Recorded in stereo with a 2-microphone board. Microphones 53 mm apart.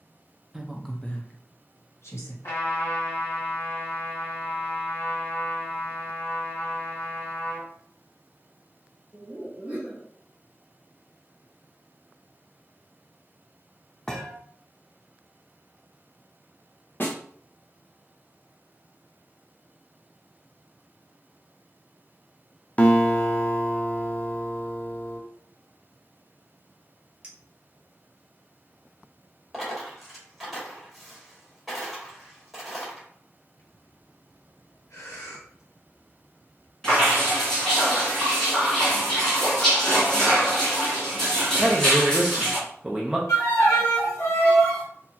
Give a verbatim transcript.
I won't go back, she said. But we must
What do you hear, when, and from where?
0.5 s a woman speaking: 10° right (ahead or behind), 0.7 m; by 2.3 s 65° left (ahead or behind), 1.3 m
2.4 s a trumpet: 70° left (ahead or behind), 1.7 m
9.1 s laughter: 25° right (ahead or behind), 1.4 m
14.1 s a thud: 10° left (ahead or behind), 0.6 m
17.0 s a snare drum: 35° left (ahead or behind), 1.0 m
22.8 s a guitar: 25° left (ahead or behind), 0.5 m
27.2 s a clink: 25° right (ahead or behind), 0.9 m
29.5 s a dropped coin: centre (ahead or behind), 2 m
33.6 s breathing: 80° left, 1.4 m
36.8 s dripping: 15° left (ahead or behind), 2 m
41.6 s a man speaking: 10° right (ahead or behind), 0.6 m
43.3 s a violin: 80° left, 1.6 m